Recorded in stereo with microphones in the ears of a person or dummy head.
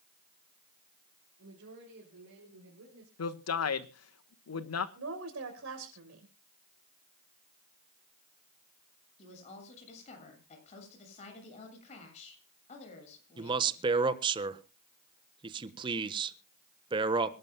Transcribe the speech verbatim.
The majority of the men who had witnessed Bill died would not... Nor was there a class for me. He was also to discover that close to the site of the L B crash, others... You must bear up, sir. If you please, bear up.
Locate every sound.
1.4 s a woman speaking: 75° right (ahead or behind), 4 m; by 3.1 s 85° right, 4.5 m
3.2 s a man speaking: 80° left, 1.3 m
5.0 s a woman speaking: 80° right, 5 m
9.2 s a woman speaking: 35° left (ahead or behind), 7 m
13.4 s a man speaking: 30° right (ahead or behind), 1.1 m